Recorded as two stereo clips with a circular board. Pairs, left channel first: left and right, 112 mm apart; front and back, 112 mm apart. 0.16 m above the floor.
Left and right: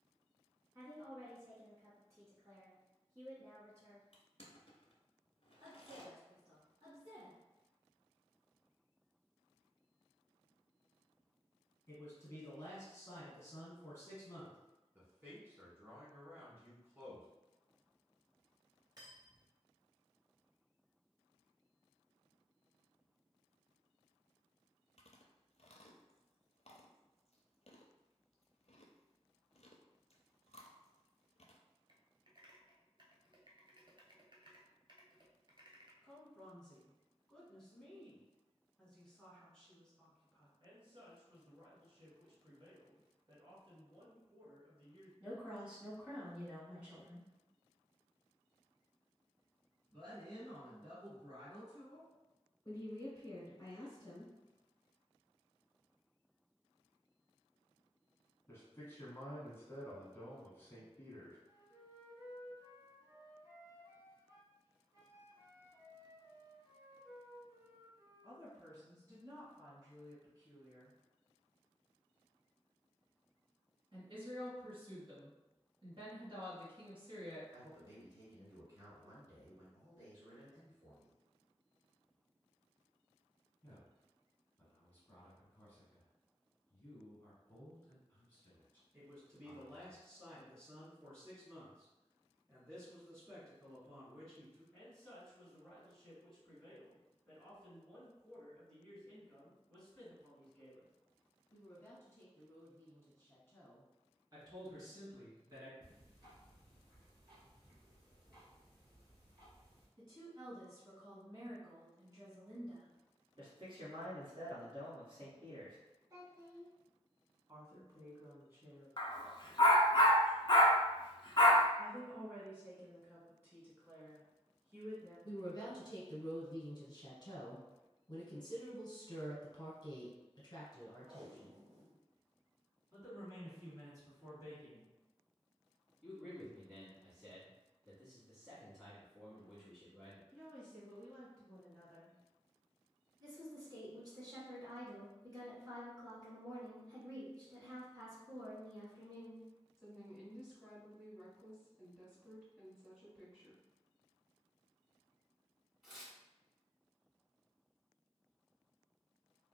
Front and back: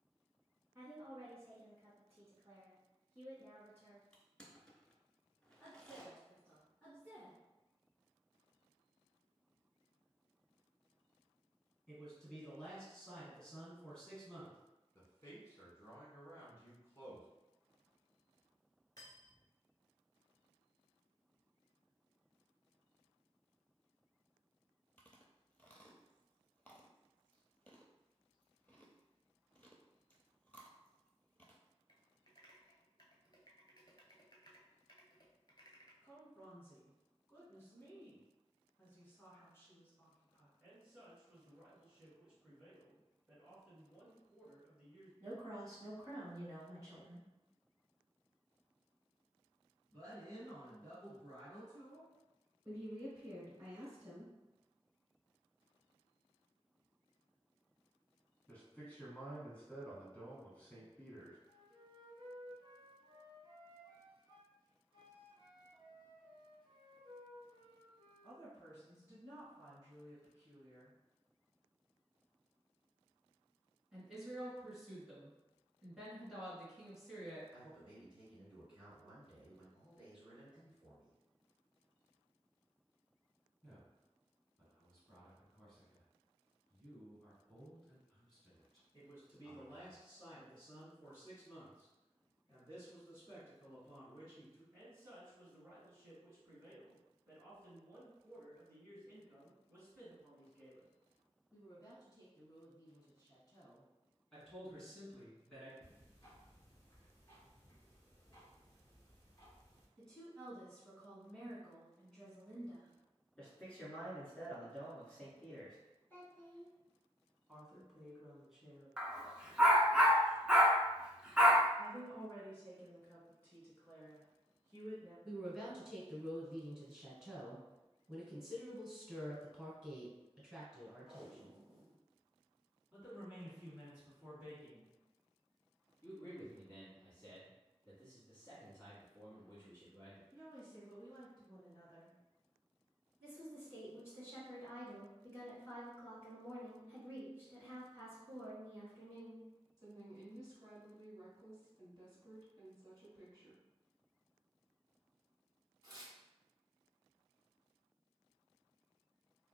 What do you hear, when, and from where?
0.8 s a woman speaking: 130° right, 1.3 m
4.1 s crushing: 80° left, 0.7 m
5.6 s a woman speaking: 75° right, 1.4 m
11.9 s a man speaking: 75° left, 1.3 m
14.9 s a man speaking: 40° right, 1.2 m
19.0 s cutlery clinking: 45° right, 1.4 m
25.0 s chewing: 75° left, 0.6 m
31.9 s typing on a keyboard: 50° right, 0.7 m
36.0 s a woman speaking: 20° left, 1.1 m
40.6 s a man speaking: 105° right, 1.8 m
45.2 s a woman speaking: 165° right, 1.5 m
49.9 s a woman speaking: 130° right, 1.7 m
52.6 s a woman speaking: 125° left, 1.2 m
58.5 s a man speaking: 60° left, 1.2 m
61.5 s a flute: 150° right, 0.9 m
68.2 s a woman speaking: 45° right, 1.7 m
73.9 s a woman speaking: 95° right, 1.9 m
77.5 s a man speaking: 105° right, 2.0 m
83.6 s a man speaking: 80° left, 1.5 m
88.9 s a man speaking: 45° right, 1.9 m
94.7 s a man speaking: 165° left, 1.6 m
101.5 s a woman speaking: 25° left, 1.2 m
104.3 s a man speaking: 80° right, 1.5 m
105.8 s ticking: 55° right, 1.5 m
110.0 s a woman speaking: 80° right, 1.2 m
113.4 s a man speaking: 80° right, 1.6 m
116.1 s a child speaking: 60° right, 0.9 m
117.5 s a woman speaking: 100° right, 1.1 m
119.0 s a dog barking: 100° left, 0.5 m
121.8 s a woman speaking: 50° right, 1.7 m
125.2 s a woman speaking: 100° left, 1.2 m
131.1 s tape being pulled: 95° right, 1.5 m
132.9 s a man speaking: 115° right, 1.9 m
136.0 s a man speaking: straight ahead, 1.8 m
140.3 s a woman speaking: 25° right, 1.8 m
143.2 s a woman speaking: 55° right, 1.7 m
149.8 s a woman speaking: 170° right, 1.4 m
155.8 s tearing paper: 175° right, 1.2 m